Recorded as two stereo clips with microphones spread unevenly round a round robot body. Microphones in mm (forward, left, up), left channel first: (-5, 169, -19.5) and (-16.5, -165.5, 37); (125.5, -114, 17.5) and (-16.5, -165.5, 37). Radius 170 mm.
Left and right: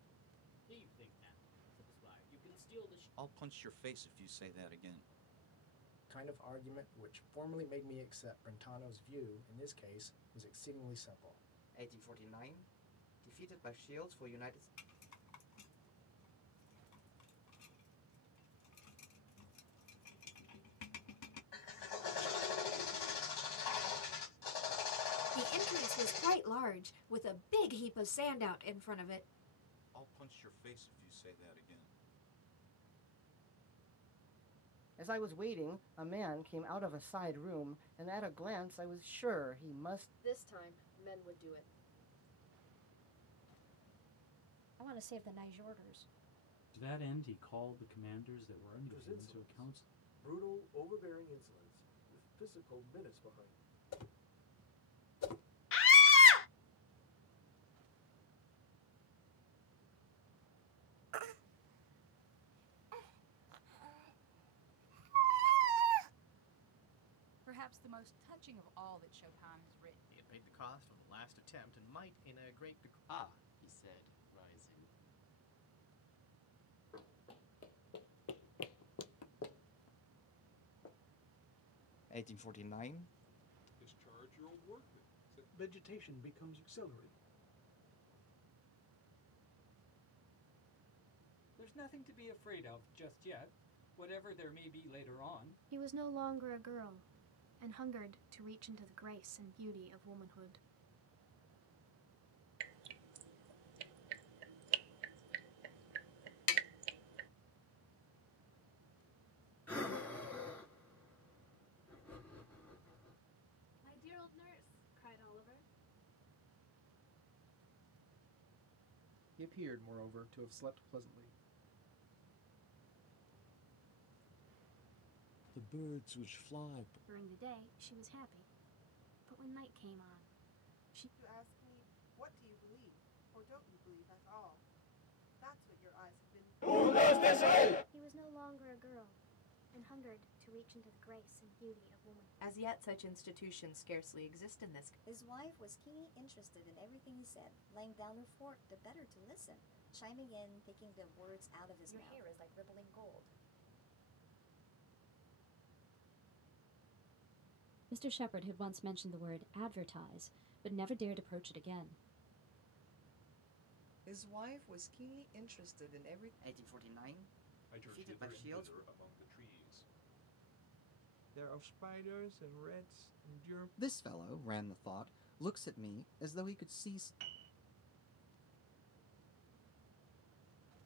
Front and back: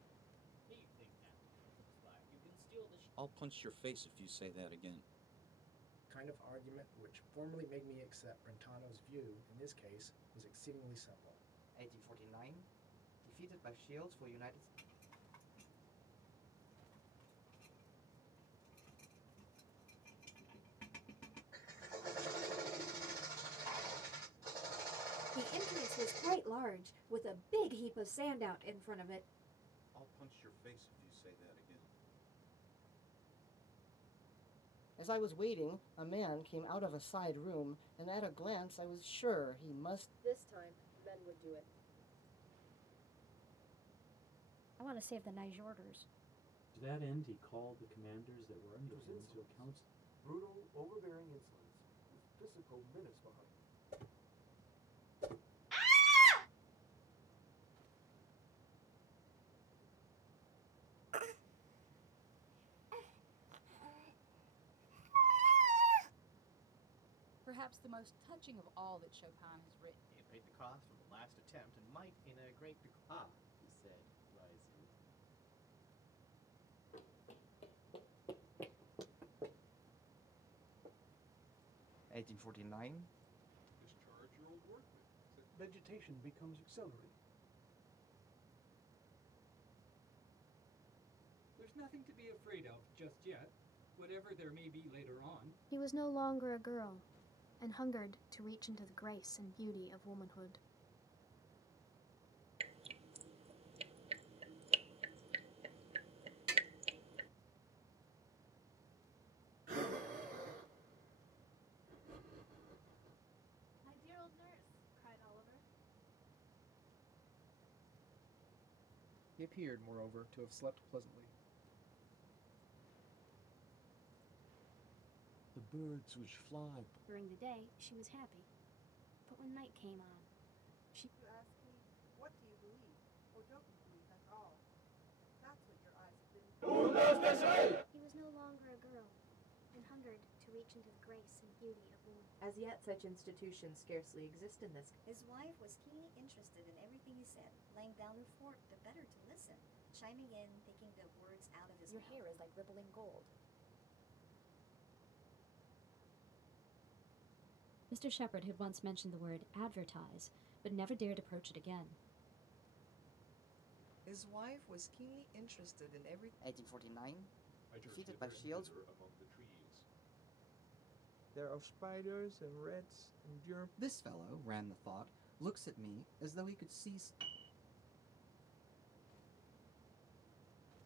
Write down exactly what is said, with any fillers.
I'll punch your face if you say that again. Kind of argument which formally made me accept Brentano's view, in this case, was exceedingly simple. eighteen forty-nine, defeated by Shields for United States. The entrance was quite large, with a big heap of sand out in front of it. I'll punch your face if you say that again. As I was waiting, a man came out of a side room, and at a glance I was sure he must... This time, men would do it. I want to save the Nyjorders. To that end, he called the commanders that were under him into a council. Brutal, overbearing insolence, with physical menace behind it. Perhaps the most touching of all that Chopin has written. He had paid the cost of the last attempt and might, in a great degree... Ah, he said, rising. eighteen forty-nine. Discharge your old workmen. Vegetation becomes accelerated. There's nothing to be afraid of just yet, whatever there may be later on. He was no longer a girl, and hungered to reach into the grace and beauty of womanhood. My dear old nurse, cried Oliver. He appeared, moreover, to have slept pleasantly. The birds which fly. During the day, she was happy. But when night came on, she... You ask me, what do you believe? Or don't you believe at all? That's what your eyes have been... He was no longer a girl, and hungered to reach into the grace and beauty of woman. As yet, such institutions scarcely exist in this... His wife was keenly interested in everything he said, laying down her fork the better to listen, chiming in, picking the words out of his Your mouth. Your hair is like rippling gold. Mister Shepherd had once mentioned the word advertise, but never dared approach it again. His wife was keenly interested in every... eighteen forty-nine, defeated by Shields. Among the trees. There are spiders and rats and germs. This fellow, ran the thought, looks at me as though he could see...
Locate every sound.
0.7 s a man speaking: 160° left, 2 m
3.2 s a man speaking: 105° right, 0.7 m
6.1 s a man speaking: 160° left, 1.8 m
11.7 s a man speaking: 150° left, 2.5 m
14.8 s a rattle: 95° left, 1.4 m
21.5 s a drill: 120° left, 2 m
25.4 s a woman speaking: 125° left, 1.5 m
29.9 s a man speaking: 115° left, 2 m
35.0 s a man speaking: straight ahead, 0.9 m
40.2 s a woman speaking: 130° left, 3 m
44.8 s a woman speaking: 75° right, 1.0 m
46.7 s a man speaking: 90° left, 1.3 m
48.9 s a man speaking: 140° left, 2.5 m
53.9 s a whoosh: 130° left, 1.8 m
55.7 s a scream: 100° left, 1.0 m
61.1 s a baby crying: 110° right, 0.6 m
67.5 s a woman speaking: 100° right, 0.6 m
70.1 s a man speaking: 100° left, 1.1 m
73.1 s a woman speaking: 85° left, 1.1 m
76.9 s running footsteps: 5° left, 1.1 m; by 81.0 s 145° left, 1.7 m
82.1 s a man speaking: 80° left, 0.6 m
83.8 s a man speaking: 155° left, 1.6 m
85.5 s a man speaking: 140° left, 2 m
91.6 s a man speaking: 155° left, 2.5 m
95.7 s a woman speaking: 45° right, 0.8 m
102.6 s dripping: 105° right, 0.8 m
106.5 s tapping: 125° left, 1.2 m
109.7 s breathing: 170° left, 2.0 m
113.8 s a woman speaking: 150° left, 1.9 m
119.4 s a man speaking: 145° right, 0.7 m
125.5 s a man speaking: 85° left, 0.6 m
127.1 s a woman speaking: 140° right, 1.1 m
131.2 s a woman speaking: 115° left, 1.7 m
136.6 s a shout: 150° left, 0.8 m
137.9 s a woman speaking: 175° left, 1.5 m
142.4 s a woman speaking: 115° left, 1.2 m
145.1 s a woman speaking: 160° left, 1.4 m
151.9 s a woman speaking: 95° right, 1.4 m
157.9 s a woman speaking: 170° right, 0.5 m
164.1 s a woman speaking: 160° right, 1.1 m
166.4 s a man speaking: 35° right, 0.9 m
167.7 s a man speaking: 145° left, 2.5 m
171.3 s a woman speaking: 95° right, 0.7 m
173.8 s a man speaking: 140° left, 0.6 m
177.2 s a piano: 100° right, 0.8 m